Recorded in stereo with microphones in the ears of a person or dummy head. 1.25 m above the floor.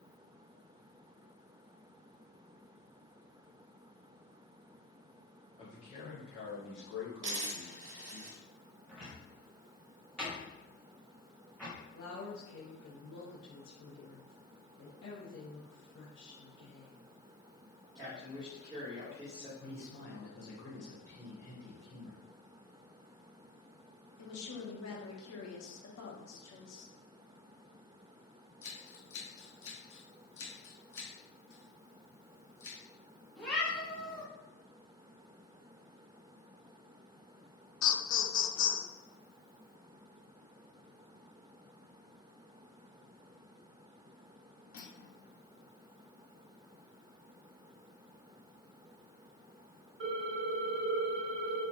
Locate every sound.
5.6 s a man speaking: 25° left (ahead or behind), 1.2 m; by 8.2 s 75° left (ahead or behind), 2 m
7.2 s a dropped coin: 60° right (ahead or behind), 1.0 m
8.9 s a cupboard door: 10° right (ahead or behind), 1.0 m
11.9 s a woman speaking: 65° left (ahead or behind), 1.0 m
17.9 s a man speaking: 20° right (ahead or behind), 1.1 m
19.6 s a man speaking: 60° left (ahead or behind), 1.2 m
24.2 s a woman speaking: 75° left (ahead or behind), 1.0 m
28.6 s scissors: 60° left (ahead or behind), 1.4 m
33.4 s a cat meowing: 5° right (ahead or behind), 0.9 m
37.8 s laughter: 50° left (ahead or behind), 0.6 m
44.7 s cutlery clinking: 65° left (ahead or behind), 1.1 m
50.0 s a ringtone: 75° right (ahead or behind), 1.4 m